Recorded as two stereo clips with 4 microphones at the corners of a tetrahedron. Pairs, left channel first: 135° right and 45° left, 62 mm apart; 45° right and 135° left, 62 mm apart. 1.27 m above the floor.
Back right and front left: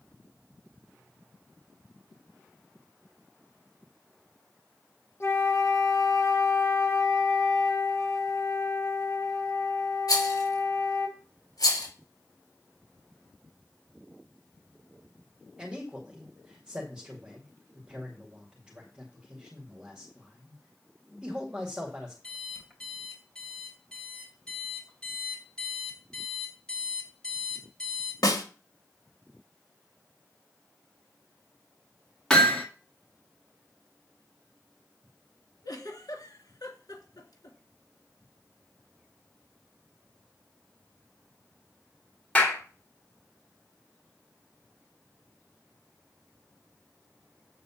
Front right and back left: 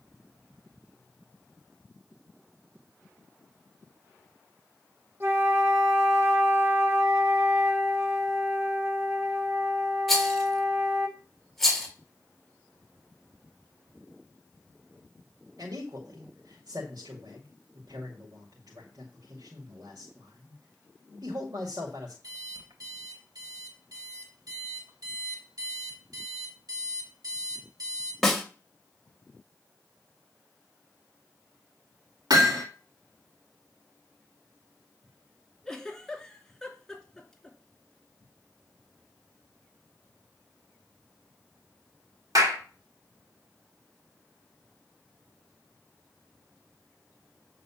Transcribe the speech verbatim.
And equally, said Mister Wegg, repairing the want of direct application in the last line, behold myself at a...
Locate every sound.
5.2 s a flute: 175° right, 1.5 m
10.1 s a rattle: 140° right, 4 m
15.6 s a man speaking: 125° left, 2 m
22.2 s an alarm clock: 150° left, 3 m
28.2 s a snare drum: 135° right, 1.6 m
32.3 s hammering: 145° left, 2.5 m
35.6 s a giggle: 135° right, 2.5 m
42.4 s a clap: 160° left, 3 m